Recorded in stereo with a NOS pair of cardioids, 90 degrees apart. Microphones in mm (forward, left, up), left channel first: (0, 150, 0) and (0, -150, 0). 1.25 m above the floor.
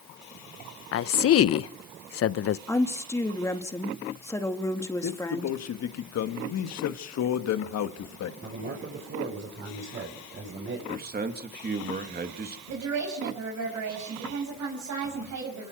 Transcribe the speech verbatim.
I see, said the visitor. I'm stewed, Remsen, said O'Roon to his if friend. If the Bolsheviki come, we shall show them how to fight. The mark of the floor was upon his head, as the maker. Her sense of humor had just... The duration of the reverberation depends upon the size and height of the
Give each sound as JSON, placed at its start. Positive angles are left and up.
{"t": 0.9, "sound": "a woman speaking", "azimuth_deg": 50, "distance_m": 0.8}
{"t": 2.7, "sound": "a woman speaking", "azimuth_deg": 10, "distance_m": 2.5}
{"t": 5.0, "sound": "a man speaking", "azimuth_deg": 60, "distance_m": 1.6}
{"t": 8.4, "sound": "a man speaking", "azimuth_deg": -40, "distance_m": 6.0}
{"t": 10.9, "sound": "a man speaking", "azimuth_deg": -30, "distance_m": 2.0}
{"t": 12.7, "sound": "a woman speaking", "azimuth_deg": -70, "distance_m": 6.5}